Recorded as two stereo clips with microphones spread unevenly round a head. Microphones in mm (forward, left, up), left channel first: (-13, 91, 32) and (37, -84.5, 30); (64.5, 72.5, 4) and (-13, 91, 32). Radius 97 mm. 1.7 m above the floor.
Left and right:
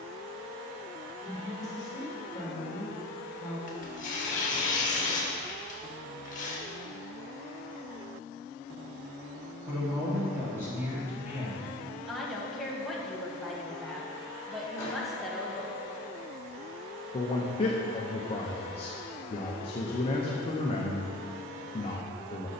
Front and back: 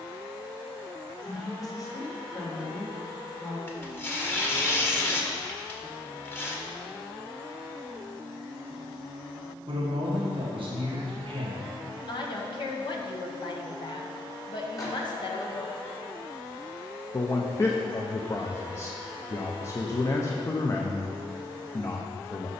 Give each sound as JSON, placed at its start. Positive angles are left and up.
{"t": 1.2, "sound": "a woman speaking", "azimuth_deg": 35, "distance_m": 3.5}
{"t": 3.7, "sound": "tearing paper", "azimuth_deg": 55, "distance_m": 1.7}
{"t": 9.7, "sound": "a man speaking", "azimuth_deg": -155, "distance_m": 1.5}
{"t": 12.1, "sound": "a woman speaking", "azimuth_deg": 15, "distance_m": 1.5}
{"t": 14.8, "sound": "a microwave", "azimuth_deg": 35, "distance_m": 3.0}
{"t": 17.1, "sound": "a man speaking", "azimuth_deg": 45, "distance_m": 0.9}